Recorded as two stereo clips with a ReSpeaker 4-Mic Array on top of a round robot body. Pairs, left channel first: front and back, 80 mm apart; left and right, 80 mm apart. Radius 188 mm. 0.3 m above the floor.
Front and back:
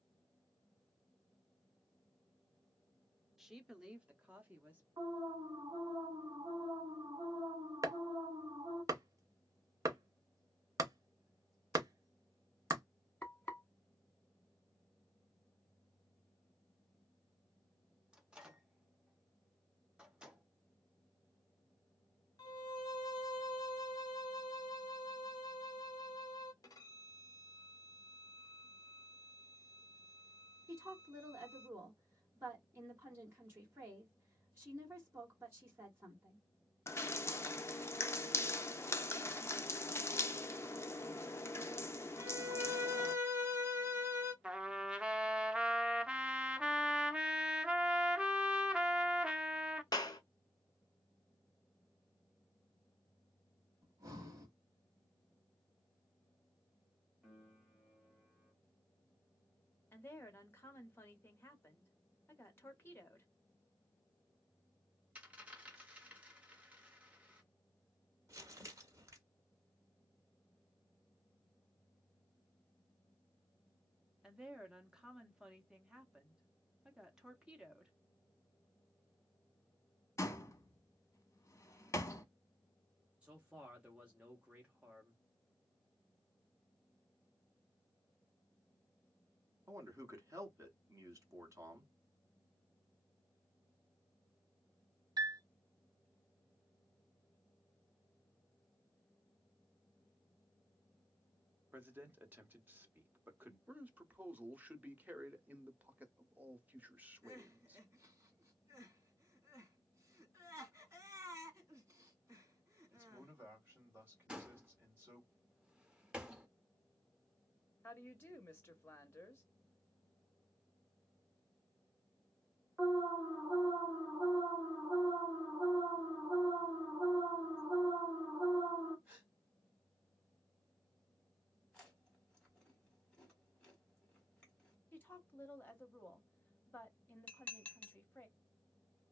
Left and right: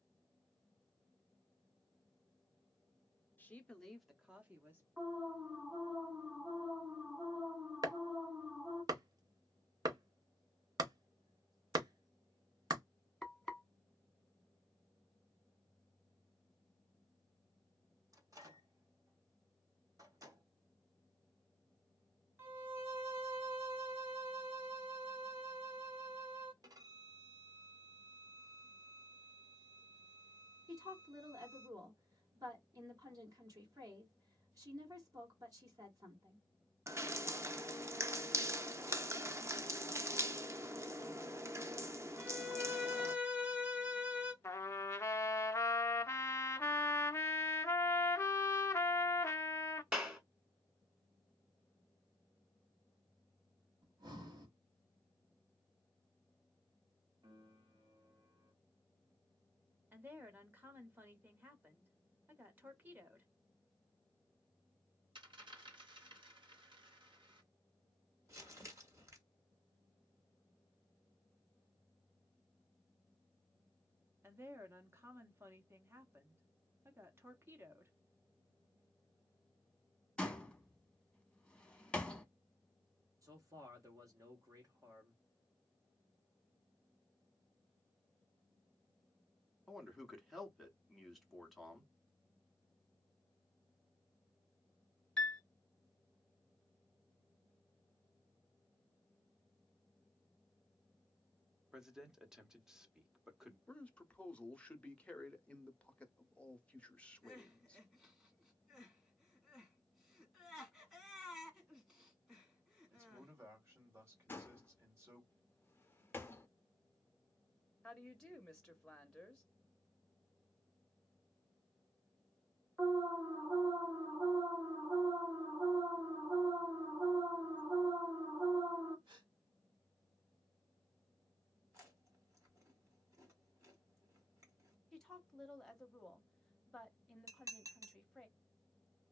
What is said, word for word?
She believed the coffee was... She talked little as a rule, but in the pungent country phrase, she never spoke but she said something. And there an uncommon funny thing happened. I got torpedoed. And there an uncommon funny thing happened. I got torpedoed. So far there was no great harm. I wonder who could help it, mused poor Tom. The President attempted to speak, but could Burns' proposal should be carried in the pocket of all future swains. Its mode of action thus consists in so... How do you do, Mister Flanders? She talked little as a rule, but in the pungent country phrase,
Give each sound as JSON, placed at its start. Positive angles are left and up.
{"t": 3.4, "sound": "a woman speaking", "azimuth_deg": 100, "distance_m": 0.9}
{"t": 5.0, "sound": "an alarm", "azimuth_deg": -165, "distance_m": 1.5}
{"t": 7.8, "sound": "chopping", "azimuth_deg": -130, "distance_m": 0.5}
{"t": 13.2, "sound": "frying", "azimuth_deg": 15, "distance_m": 1.3}
{"t": 18.1, "sound": "a microwave", "azimuth_deg": -105, "distance_m": 1.2}
{"t": 22.4, "sound": "a violin", "azimuth_deg": -30, "distance_m": 0.9}
{"t": 26.6, "sound": "a violin", "azimuth_deg": -45, "distance_m": 0.5}
{"t": 30.7, "sound": "a woman speaking", "azimuth_deg": -125, "distance_m": 1.4}
{"t": 36.9, "sound": "dripping", "azimuth_deg": -45, "distance_m": 0.7}
{"t": 42.2, "sound": "a violin", "azimuth_deg": -150, "distance_m": 1.1}
{"t": 44.4, "sound": "a trumpet", "azimuth_deg": 115, "distance_m": 0.7}
{"t": 49.9, "sound": "a clap", "azimuth_deg": -15, "distance_m": 1.2}
{"t": 53.8, "sound": "breathing", "azimuth_deg": -130, "distance_m": 1.0}
{"t": 57.2, "sound": "a piano", "azimuth_deg": -95, "distance_m": 1.7}
{"t": 59.9, "sound": "a woman speaking", "azimuth_deg": -40, "distance_m": 1.1}
{"t": 65.2, "sound": "a dropped coin", "azimuth_deg": -105, "distance_m": 0.9}
{"t": 68.3, "sound": "crumpling", "azimuth_deg": -135, "distance_m": 1.5}
{"t": 74.2, "sound": "a woman speaking", "azimuth_deg": -105, "distance_m": 1.0}
{"t": 80.2, "sound": "a door slam", "azimuth_deg": 15, "distance_m": 1.0}
{"t": 83.2, "sound": "a man speaking", "azimuth_deg": -110, "distance_m": 1.1}
{"t": 89.7, "sound": "a man speaking", "azimuth_deg": 180, "distance_m": 1.4}
{"t": 95.2, "sound": "a piano", "azimuth_deg": 170, "distance_m": 0.9}
{"t": 101.7, "sound": "a man speaking", "azimuth_deg": -165, "distance_m": 1.0}
{"t": 103.7, "sound": "a man speaking", "azimuth_deg": 145, "distance_m": 0.9}
{"t": 107.2, "sound": "crying", "azimuth_deg": -170, "distance_m": 1.8}
{"t": 112.9, "sound": "a man speaking", "azimuth_deg": -130, "distance_m": 1.9}
{"t": 114.3, "sound": "a door slam", "azimuth_deg": 115, "distance_m": 0.8}
{"t": 117.8, "sound": "a woman speaking", "azimuth_deg": 15, "distance_m": 0.9}
{"t": 122.8, "sound": "an alarm", "azimuth_deg": -130, "distance_m": 1.9}
{"t": 129.1, "sound": "a gasp", "azimuth_deg": -110, "distance_m": 1.7}
{"t": 131.7, "sound": "chewing", "azimuth_deg": -70, "distance_m": 1.8}
{"t": 134.9, "sound": "a woman speaking", "azimuth_deg": 15, "distance_m": 1.1}
{"t": 137.3, "sound": "dishes clattering", "azimuth_deg": -65, "distance_m": 0.8}